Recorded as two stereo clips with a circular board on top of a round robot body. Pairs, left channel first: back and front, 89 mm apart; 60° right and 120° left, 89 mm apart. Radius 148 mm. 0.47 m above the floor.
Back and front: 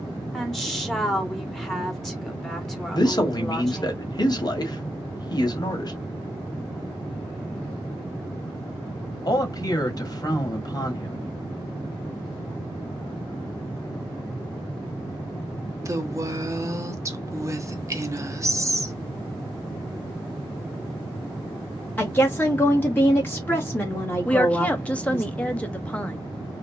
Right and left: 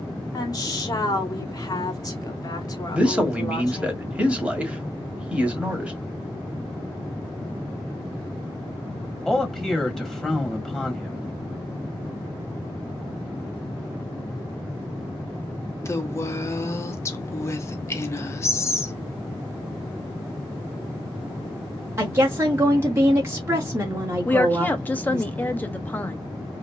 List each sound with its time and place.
0.3 s a woman speaking: 95° right, 1.5 m
2.9 s a man speaking: 170° right, 1.7 m
9.2 s a man speaking: 150° right, 1.5 m
15.8 s a woman speaking: 25° right, 1.3 m
22.0 s a woman speaking: 135° left, 1.4 m
24.2 s a woman speaking: 115° right, 1.3 m